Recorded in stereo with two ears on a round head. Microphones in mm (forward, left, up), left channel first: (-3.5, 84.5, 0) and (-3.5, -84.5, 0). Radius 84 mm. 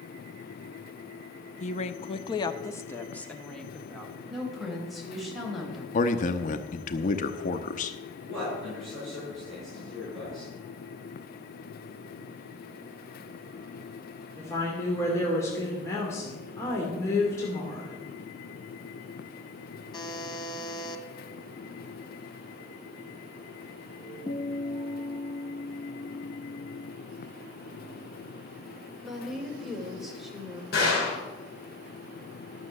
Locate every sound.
1.6 s a woman speaking: 40° left (ahead or behind), 0.7 m; by 4.2 s centre (ahead or behind), 1.4 m
4.3 s a woman speaking: centre (ahead or behind), 3 m
5.9 s a man speaking: 40° left (ahead or behind), 0.8 m
8.2 s a man speaking: centre (ahead or behind), 7 m
14.4 s a woman speaking: 15° left (ahead or behind), 2.5 m
19.9 s a buzzer: 20° left (ahead or behind), 1.3 m
24.3 s a guitar: 20° left (ahead or behind), 1.0 m
29.0 s a woman speaking: centre (ahead or behind), 2.5 m
30.7 s a gunshot: 60° left (ahead or behind), 5.5 m